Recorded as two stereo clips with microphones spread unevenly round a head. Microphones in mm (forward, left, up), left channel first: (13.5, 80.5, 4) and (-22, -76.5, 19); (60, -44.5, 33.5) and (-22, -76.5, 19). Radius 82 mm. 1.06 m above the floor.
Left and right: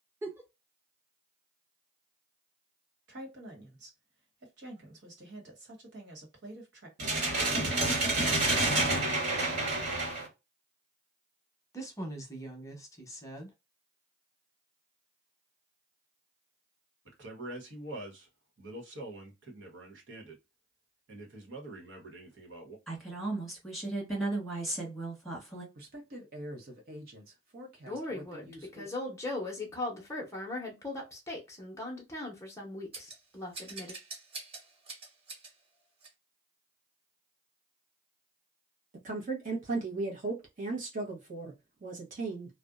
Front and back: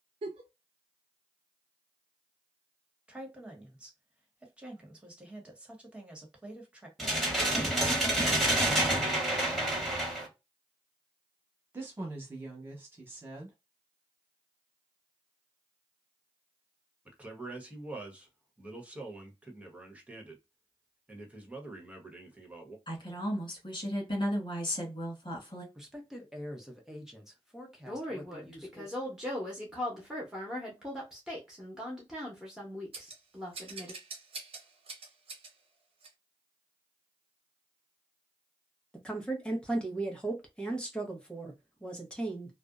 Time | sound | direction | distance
0.2 | a giggle | straight behind | 0.5 m
3.1 | a woman speaking | 85° right | 1.4 m
7.0 | dishes clattering | 70° right | 1.5 m
11.7 | a woman speaking | 145° left | 0.8 m
17.1 | a man speaking | 85° right | 1.1 m
22.9 | a woman speaking | 10° right | 1.5 m
25.8 | a woman speaking | 80° right | 1.0 m
27.9 | a woman speaking | 135° left | 0.7 m
32.9 | scissors | 160° right | 1.0 m
38.9 | a woman speaking | 60° right | 0.9 m